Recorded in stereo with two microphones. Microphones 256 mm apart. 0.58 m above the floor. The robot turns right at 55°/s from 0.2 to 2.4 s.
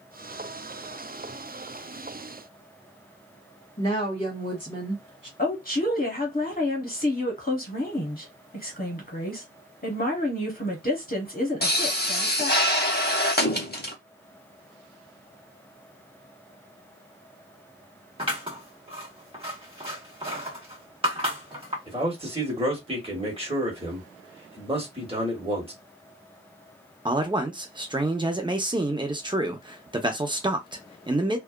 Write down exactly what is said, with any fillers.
Now, young woodsman. Oh, Juliet, how glad I am to see you at close range, exclaimed Grace. Admiring you from a distance isn't a bit satisfying. If I was to see the grosbeak and make sure of him, it must be done at once. All at once, strange as it may seem, it is true, the vessel stopped, in the mid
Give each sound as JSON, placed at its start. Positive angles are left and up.
{"t": 3.8, "sound": "a woman speaking", "side_deg": 20, "distance_m": 1.8}
{"t": 5.4, "sound": "a woman speaking", "side_deg": 35, "distance_m": 1.2}
{"t": 11.6, "sound": "a pop", "side_deg": 40, "distance_m": 0.7}
{"t": 18.2, "sound": "scissors", "side_deg": -25, "distance_m": 1.4}
{"t": 21.9, "sound": "a man speaking", "side_deg": -25, "distance_m": 1.4}
{"t": 27.1, "sound": "a man speaking", "side_deg": -20, "distance_m": 0.6}